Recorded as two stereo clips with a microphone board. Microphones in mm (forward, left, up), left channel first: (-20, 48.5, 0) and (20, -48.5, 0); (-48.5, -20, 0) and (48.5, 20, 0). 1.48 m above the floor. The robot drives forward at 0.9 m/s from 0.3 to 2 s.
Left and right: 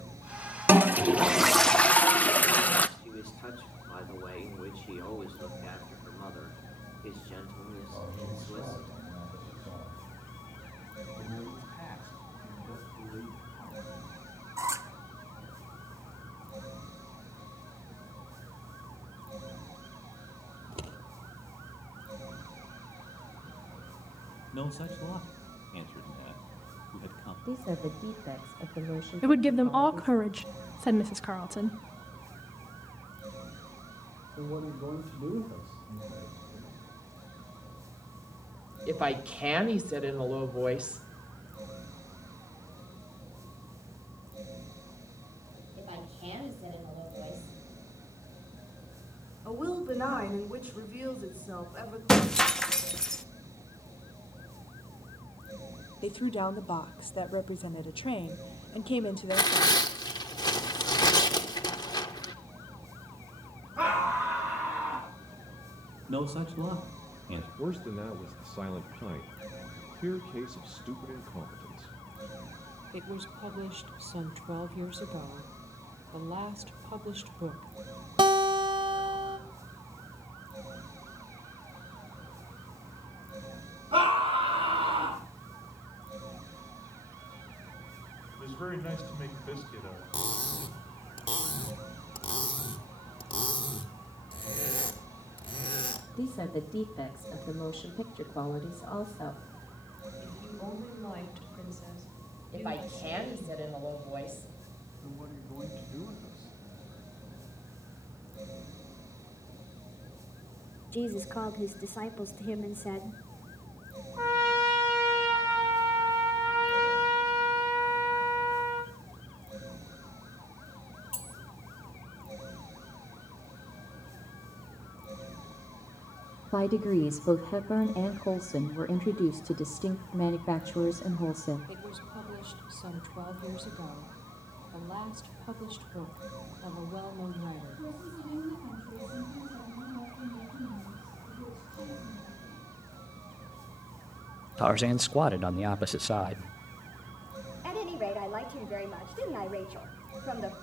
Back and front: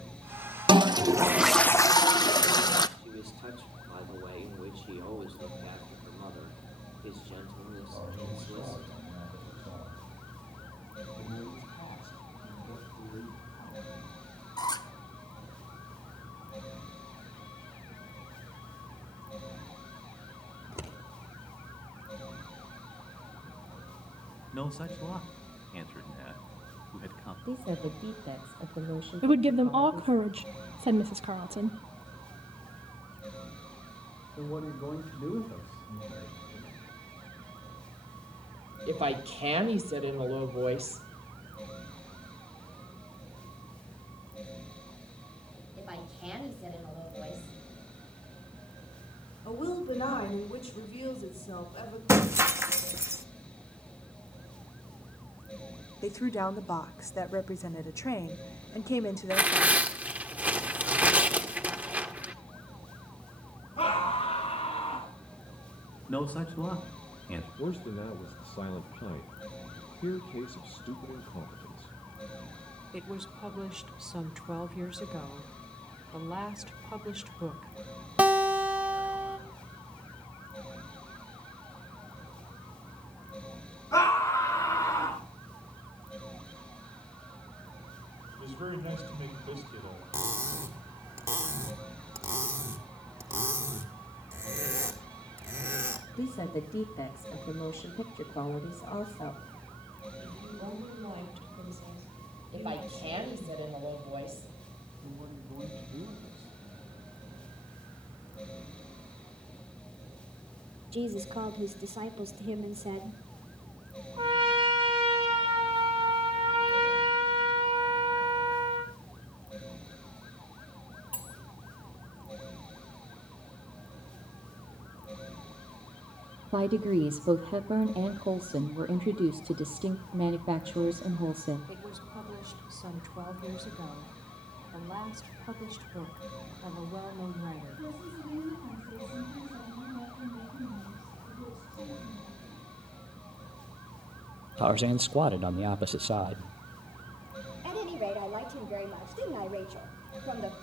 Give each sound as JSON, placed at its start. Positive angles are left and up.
{"t": 0.7, "sound": "a toilet flushing", "azimuth_deg": 0, "distance_m": 0.9}
{"t": 3.0, "sound": "a man speaking", "azimuth_deg": 35, "distance_m": 4.5}
{"t": 7.9, "sound": "a man speaking", "azimuth_deg": -10, "distance_m": 5.5}
{"t": 11.2, "sound": "a man speaking", "azimuth_deg": -170, "distance_m": 5.0}
{"t": 14.6, "sound": "a squeak", "azimuth_deg": -120, "distance_m": 0.5}
{"t": 20.6, "sound": "scissors", "azimuth_deg": -40, "distance_m": 3.5}
{"t": 24.5, "sound": "a man speaking", "azimuth_deg": 120, "distance_m": 1.3}
{"t": 27.4, "sound": "a woman speaking", "azimuth_deg": -10, "distance_m": 1.0}
{"t": 29.2, "sound": "a woman speaking", "azimuth_deg": 20, "distance_m": 0.6}
{"t": 34.4, "sound": "a man speaking", "azimuth_deg": -90, "distance_m": 2.5}
{"t": 38.9, "sound": "a woman speaking", "azimuth_deg": 10, "distance_m": 1.9}
{"t": 45.8, "sound": "a woman speaking", "azimuth_deg": -60, "distance_m": 9.0}
{"t": 49.5, "sound": "a woman speaking", "azimuth_deg": -140, "distance_m": 6.0}
{"t": 52.1, "sound": "breaking glass", "azimuth_deg": 35, "distance_m": 0.9}
{"t": 56.0, "sound": "a woman speaking", "azimuth_deg": 145, "distance_m": 0.9}
{"t": 59.3, "sound": "tearing paper", "azimuth_deg": 90, "distance_m": 1.3}
{"t": 63.8, "sound": "a scream", "azimuth_deg": -140, "distance_m": 9.0}
{"t": 66.1, "sound": "a man speaking", "azimuth_deg": -80, "distance_m": 1.9}
{"t": 67.6, "sound": "a man speaking", "azimuth_deg": -150, "distance_m": 0.9}
{"t": 72.9, "sound": "a woman speaking", "azimuth_deg": -60, "distance_m": 1.5}
{"t": 78.2, "sound": "a guitar", "azimuth_deg": -50, "distance_m": 1.8}
{"t": 83.9, "sound": "a scream", "azimuth_deg": -100, "distance_m": 9.5}
{"t": 88.4, "sound": "a man speaking", "azimuth_deg": 35, "distance_m": 4.5}
{"t": 90.1, "sound": "cutlery clinking", "azimuth_deg": 85, "distance_m": 1.9}
{"t": 96.2, "sound": "a woman speaking", "azimuth_deg": 170, "distance_m": 1.9}
{"t": 100.2, "sound": "a woman speaking", "azimuth_deg": 30, "distance_m": 7.0}
{"t": 102.5, "sound": "a woman speaking", "azimuth_deg": 0, "distance_m": 6.5}
{"t": 105.0, "sound": "a man speaking", "azimuth_deg": 10, "distance_m": 5.0}
{"t": 110.9, "sound": "a woman speaking", "azimuth_deg": 40, "distance_m": 2.0}
{"t": 114.2, "sound": "a trumpet", "azimuth_deg": -5, "distance_m": 9.5}
{"t": 121.1, "sound": "cutlery clinking", "azimuth_deg": 95, "distance_m": 1.9}
{"t": 126.5, "sound": "a woman speaking", "azimuth_deg": 50, "distance_m": 0.9}
{"t": 131.7, "sound": "a woman speaking", "azimuth_deg": -30, "distance_m": 2.5}
{"t": 137.8, "sound": "a woman speaking", "azimuth_deg": -20, "distance_m": 9.0}
{"t": 144.6, "sound": "a man speaking", "azimuth_deg": 20, "distance_m": 0.5}
{"t": 147.6, "sound": "a woman speaking", "azimuth_deg": 10, "distance_m": 3.0}